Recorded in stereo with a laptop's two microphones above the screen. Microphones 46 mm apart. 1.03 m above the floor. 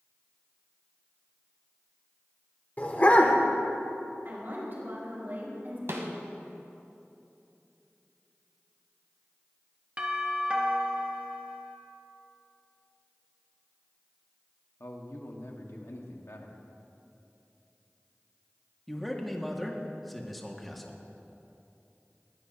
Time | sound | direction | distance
2.8 | a dog barking | 35° left (ahead or behind) | 1.2 m
4.2 | a woman speaking | 50° right (ahead or behind) | 5 m
5.9 | a snare drum | 70° right (ahead or behind) | 1.8 m
10.0 | a doorbell | 25° right (ahead or behind) | 1.9 m
14.8 | a man speaking | 70° left (ahead or behind) | 1.6 m
18.9 | a man speaking | centre (ahead or behind) | 1.9 m